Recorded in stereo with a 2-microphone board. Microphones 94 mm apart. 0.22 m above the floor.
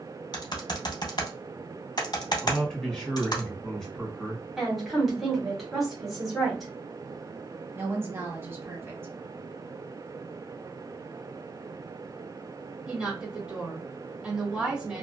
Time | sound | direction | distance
0.3 | typing on a keyboard | 50° left (ahead or behind) | 0.6 m
2.4 | a man speaking | 5° left (ahead or behind) | 1.5 m
4.6 | a woman speaking | centre (ahead or behind) | 1.3 m
7.8 | a woman speaking | 25° right (ahead or behind) | 1.0 m
12.9 | a woman speaking | 10° right (ahead or behind) | 1.5 m